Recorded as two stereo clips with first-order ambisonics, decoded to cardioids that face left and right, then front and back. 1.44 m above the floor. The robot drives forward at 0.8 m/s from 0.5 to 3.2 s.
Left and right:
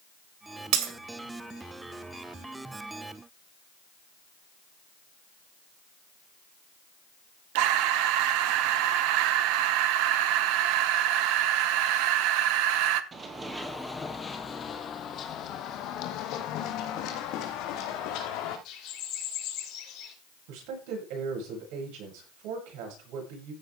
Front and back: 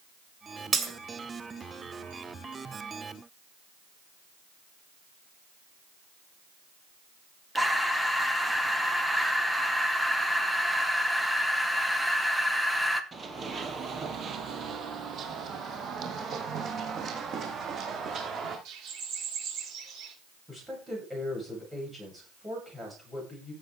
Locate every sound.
0.7 s breaking glass: 110° right, 2.5 m
7.5 s breathing: 90° right, 1.1 m
13.1 s running footsteps: 125° right, 1.5 m; by 18.6 s 120° left, 4.5 m
18.6 s a bird: 135° left, 5 m
20.5 s a woman speaking: 95° right, 8 m